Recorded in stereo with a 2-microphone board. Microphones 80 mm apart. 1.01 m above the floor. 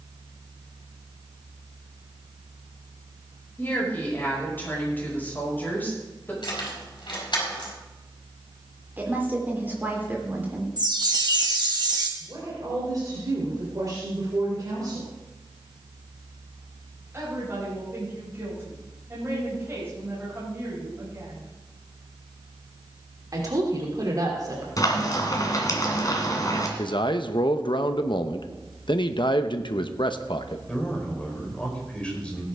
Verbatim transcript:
Here, he added, turning to the soldiers, the... It must have been his wife that ruined him. What had all this to do with the question before the council? Everybody will think you guilty, and Raymond Case will never come near you again. I told you to put it up, said His eyes roved round a moment, then he dived into his breast pocket. There are, however, occupations in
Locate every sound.
3.6 s a woman speaking: 25° left (ahead or behind), 6 m
6.4 s keys jangling: 65° left (ahead or behind), 5 m
9.0 s a woman speaking: 20° right (ahead or behind), 3.5 m
10.8 s a chime: 55° right (ahead or behind), 1.5 m
12.2 s a woman speaking: 45° right (ahead or behind), 3.5 m
17.1 s a woman speaking: 30° right (ahead or behind), 5 m
23.3 s a woman speaking: 45° right (ahead or behind), 3 m
24.8 s frying: 45° left (ahead or behind), 2.5 m
26.8 s a man speaking: 65° left (ahead or behind), 0.9 m
30.7 s a man speaking: 15° left (ahead or behind), 4 m